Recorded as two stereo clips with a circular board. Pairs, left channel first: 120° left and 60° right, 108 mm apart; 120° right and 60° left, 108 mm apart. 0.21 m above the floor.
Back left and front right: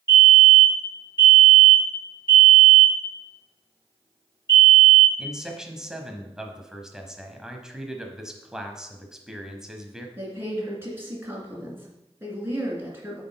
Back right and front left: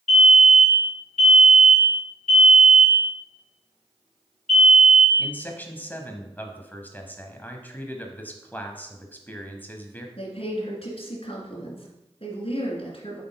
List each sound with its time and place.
0.1 s a fire alarm: 160° left, 3 m
5.2 s a man speaking: 130° right, 0.9 m
10.2 s a woman speaking: 125° right, 2.5 m